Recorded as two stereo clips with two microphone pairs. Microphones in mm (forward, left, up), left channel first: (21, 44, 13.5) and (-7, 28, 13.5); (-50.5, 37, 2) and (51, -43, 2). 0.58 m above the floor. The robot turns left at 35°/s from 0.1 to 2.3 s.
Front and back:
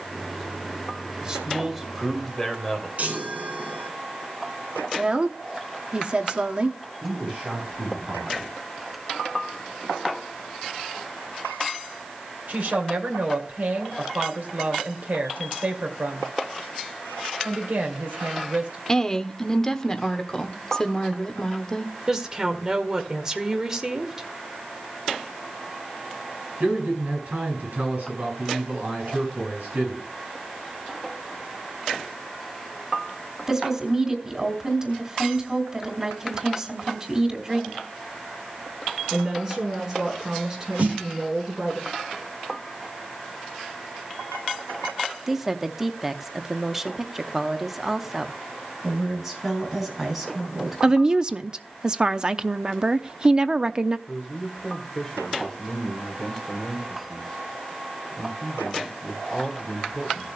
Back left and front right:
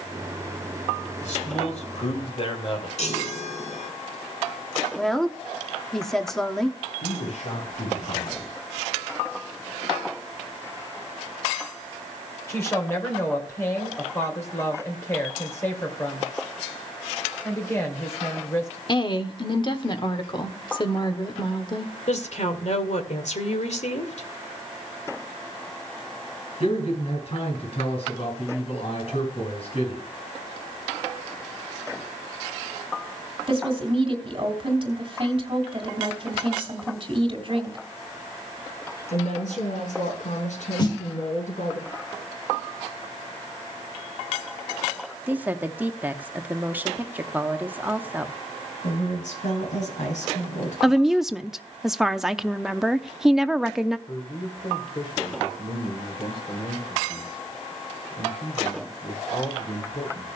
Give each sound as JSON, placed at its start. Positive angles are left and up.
{"t": 1.2, "sound": "a man speaking", "azimuth_deg": 145, "distance_m": 3.0}
{"t": 3.0, "sound": "a chime", "azimuth_deg": 170, "distance_m": 3.0}
{"t": 5.0, "sound": "a woman speaking", "azimuth_deg": -135, "distance_m": 1.2}
{"t": 7.0, "sound": "a man speaking", "azimuth_deg": 150, "distance_m": 4.5}
{"t": 12.5, "sound": "a woman speaking", "azimuth_deg": -150, "distance_m": 2.5}
{"t": 18.9, "sound": "a woman speaking", "azimuth_deg": 95, "distance_m": 1.2}
{"t": 22.1, "sound": "a woman speaking", "azimuth_deg": 140, "distance_m": 2.0}
{"t": 26.6, "sound": "a man speaking", "azimuth_deg": 175, "distance_m": 7.5}
{"t": 33.5, "sound": "a woman speaking", "azimuth_deg": -85, "distance_m": 2.5}
{"t": 39.1, "sound": "a woman speaking", "azimuth_deg": 140, "distance_m": 6.0}
{"t": 40.8, "sound": "a snare drum", "azimuth_deg": -170, "distance_m": 1.7}
{"t": 45.3, "sound": "a woman speaking", "azimuth_deg": -80, "distance_m": 1.0}
{"t": 48.8, "sound": "a woman speaking", "azimuth_deg": 125, "distance_m": 4.5}
{"t": 50.8, "sound": "a woman speaking", "azimuth_deg": -120, "distance_m": 0.6}
{"t": 54.1, "sound": "a man speaking", "azimuth_deg": 100, "distance_m": 2.0}